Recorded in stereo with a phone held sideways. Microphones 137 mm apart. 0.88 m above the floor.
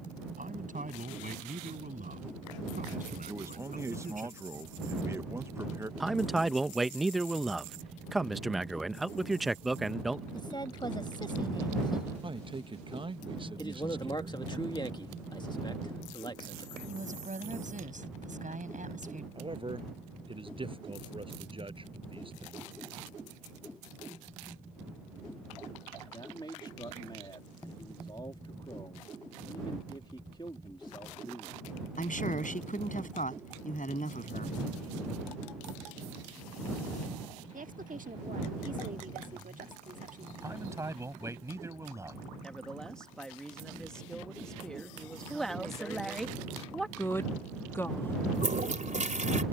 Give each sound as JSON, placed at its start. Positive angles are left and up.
{"t": 0.4, "sound": "a man speaking", "side_deg": -75}
{"t": 3.3, "sound": "a man speaking", "side_deg": -20}
{"t": 6.0, "sound": "a man speaking", "side_deg": 0}
{"t": 10.3, "sound": "a woman speaking", "side_deg": 35}
{"t": 12.2, "sound": "a man speaking", "side_deg": -35}
{"t": 13.6, "sound": "a man speaking", "side_deg": 35}
{"t": 16.9, "sound": "a woman speaking", "side_deg": -70}
{"t": 19.4, "sound": "a man speaking", "side_deg": -40}
{"t": 26.1, "sound": "a man speaking", "side_deg": 35}
{"t": 32.0, "sound": "a man speaking", "side_deg": 75}
{"t": 37.5, "sound": "a woman speaking", "side_deg": -75}
{"t": 40.4, "sound": "a man speaking", "side_deg": -20}
{"t": 42.4, "sound": "a man speaking", "side_deg": 5}
{"t": 45.3, "sound": "a woman speaking", "side_deg": 5}
{"t": 47.0, "sound": "a woman speaking", "side_deg": 15}
{"t": 48.3, "sound": "a toilet flushing", "side_deg": -65}